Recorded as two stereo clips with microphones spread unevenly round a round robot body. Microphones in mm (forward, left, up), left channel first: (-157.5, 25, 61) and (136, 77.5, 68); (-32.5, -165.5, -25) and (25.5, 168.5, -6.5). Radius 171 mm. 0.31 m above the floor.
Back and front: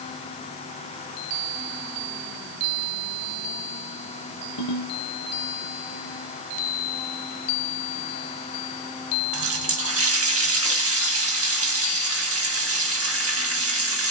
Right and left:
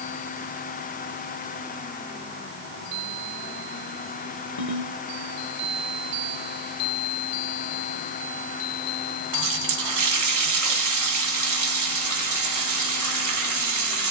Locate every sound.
4.6 s a ringtone: 135° right, 6.5 m
9.3 s a running tap: 45° left, 2.0 m